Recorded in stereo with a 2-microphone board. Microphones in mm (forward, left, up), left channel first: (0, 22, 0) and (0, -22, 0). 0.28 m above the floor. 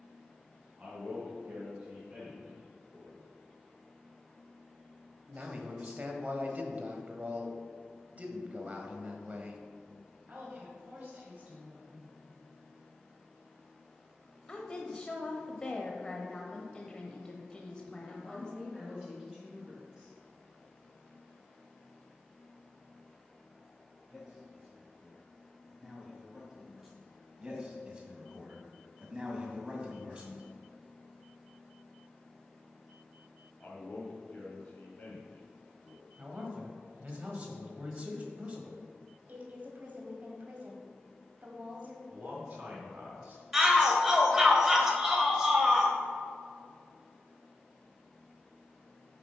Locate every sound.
0.8 s a man speaking: 25° right (ahead or behind), 3 m; by 3.2 s 10° right (ahead or behind), 4.5 m
5.3 s a man speaking: 35° right (ahead or behind), 1.1 m
10.3 s a woman speaking: 35° right (ahead or behind), 1.6 m
14.5 s a woman speaking: 20° left (ahead or behind), 0.9 m
18.0 s a woman speaking: 5° right (ahead or behind), 2.0 m
24.1 s a man speaking: 5° right (ahead or behind), 1.6 m
27.4 s a man speaking: 25° right (ahead or behind), 1.9 m
33.6 s a man speaking: 30° left (ahead or behind), 1.7 m
36.2 s a man speaking: 30° right (ahead or behind), 1.6 m
39.3 s a woman speaking: 40° right (ahead or behind), 1.6 m
42.1 s a man speaking: 40° right (ahead or behind), 2.5 m
43.5 s a shout: 10° right (ahead or behind), 1.2 m